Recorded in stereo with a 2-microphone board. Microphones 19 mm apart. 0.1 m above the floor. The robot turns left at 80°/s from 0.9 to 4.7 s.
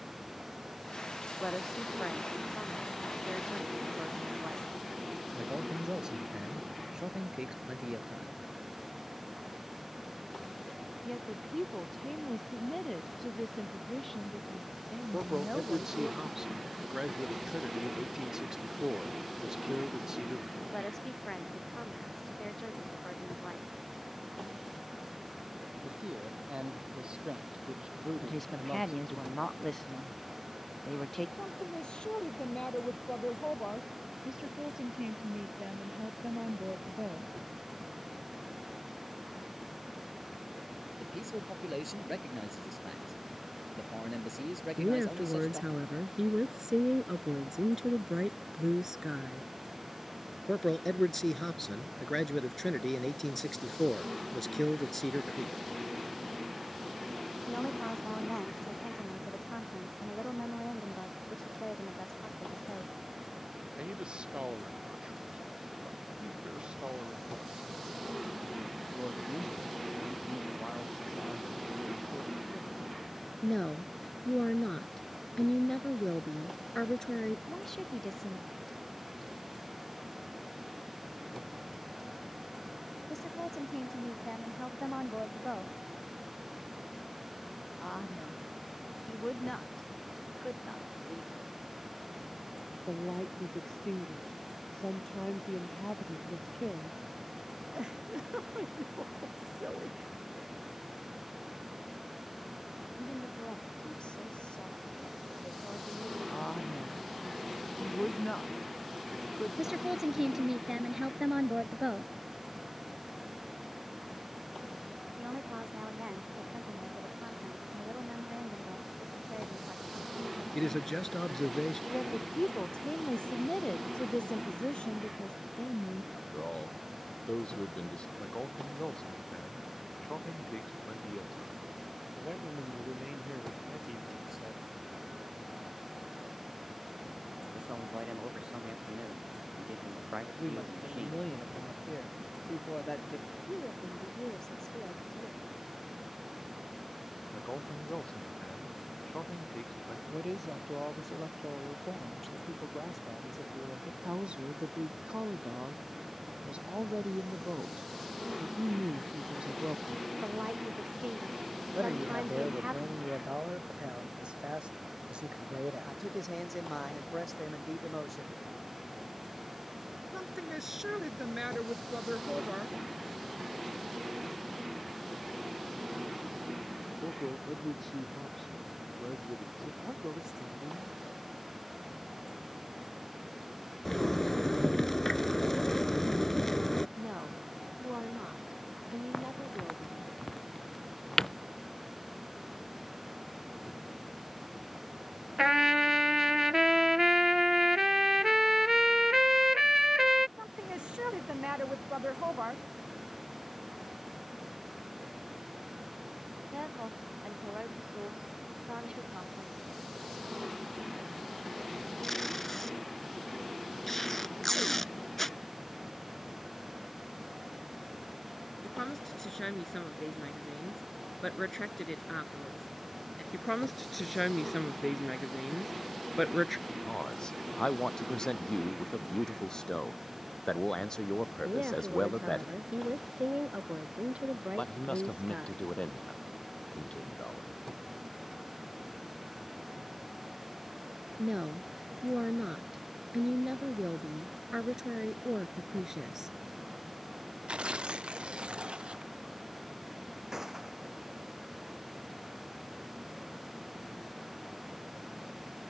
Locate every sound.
1.4 s a woman speaking: 155° left; by 4.7 s 105° right
5.3 s a man speaking: 40° right (ahead or behind)
11.0 s a woman speaking: 5° left (ahead or behind)
15.1 s a man speaking: 35° right (ahead or behind)
20.7 s a woman speaking: 15° left (ahead or behind)
25.8 s a man speaking: 55° right (ahead or behind)
28.2 s a woman speaking: 5° left (ahead or behind)
31.4 s a woman speaking: 55° left (ahead or behind)
34.2 s a woman speaking: 35° right (ahead or behind)
41.0 s a man speaking: 5° right (ahead or behind)
44.8 s a woman speaking: 25° right (ahead or behind)
50.5 s a man speaking: 10° left (ahead or behind)
57.5 s a woman speaking: 30° left (ahead or behind)
63.8 s a man speaking: 70° right (ahead or behind)
68.9 s a man speaking: 15° left (ahead or behind)
73.4 s a woman speaking: 30° left (ahead or behind)
77.5 s a woman speaking: 5° left (ahead or behind)
83.1 s a woman speaking: 15° left (ahead or behind)
87.8 s a woman speaking: 15° left (ahead or behind)
92.9 s a woman speaking: 35° left (ahead or behind)
97.7 s a giggle: 35° right (ahead or behind)
103.0 s a woman speaking: 65° left (ahead or behind)
106.3 s a woman speaking: 25° left (ahead or behind)
109.6 s a woman speaking: 20° right (ahead or behind)
115.2 s a woman speaking: 75° right (ahead or behind)
120.5 s a man speaking: 20° left (ahead or behind)
121.9 s a woman speaking: 70° left (ahead or behind)
126.1 s a man speaking: 65° left (ahead or behind)
128.2 s a man speaking: 35° left (ahead or behind)
132.2 s a man speaking: 15° right (ahead or behind)
137.5 s a man speaking: 55° right (ahead or behind)
140.4 s a woman speaking: 20° left (ahead or behind)
143.3 s a woman speaking: 25° left (ahead or behind)
147.3 s a man speaking: 40° left (ahead or behind)
150.1 s a man speaking: 5° left (ahead or behind)
154.0 s a woman speaking: 70° right (ahead or behind)
160.2 s a woman speaking: 80° right
161.8 s a man speaking: 75° right (ahead or behind)
165.8 s a man speaking: 5° left (ahead or behind)
170.1 s a woman speaking: 15° right (ahead or behind)
177.0 s a man speaking: 5° left (ahead or behind)
179.8 s a man speaking: 40° right (ahead or behind)
183.8 s a zipper: 15° left (ahead or behind)
187.0 s a woman speaking: 50° right (ahead or behind)
189.1 s a crack: 20° left (ahead or behind)
195.4 s a trumpet: 15° right (ahead or behind)
200.4 s a woman speaking: 60° right (ahead or behind)
206.5 s a woman speaking: 50° right (ahead or behind)
212.0 s tape being pulled: 20° left (ahead or behind)
218.6 s a woman speaking: 15° left (ahead or behind)
223.3 s a woman speaking: centre (ahead or behind)
226.7 s a man speaking: 35° left (ahead or behind)
231.4 s a woman speaking: 80° right
234.6 s a man speaking: 65° left (ahead or behind)
241.2 s a woman speaking: 25° right (ahead or behind)
247.5 s tearing paper: 85° right
250.3 s a gunshot: 20° right (ahead or behind)